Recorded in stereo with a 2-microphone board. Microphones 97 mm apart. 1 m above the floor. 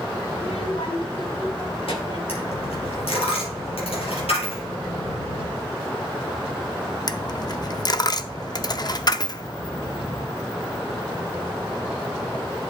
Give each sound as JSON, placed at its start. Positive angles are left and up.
{"t": 0.3, "sound": "a child speaking", "side_deg": 75, "distance_m": 1.8}
{"t": 2.3, "sound": "a dropped coin", "side_deg": 80, "distance_m": 4.0}
{"t": 7.1, "sound": "a dropped coin", "side_deg": 45, "distance_m": 0.6}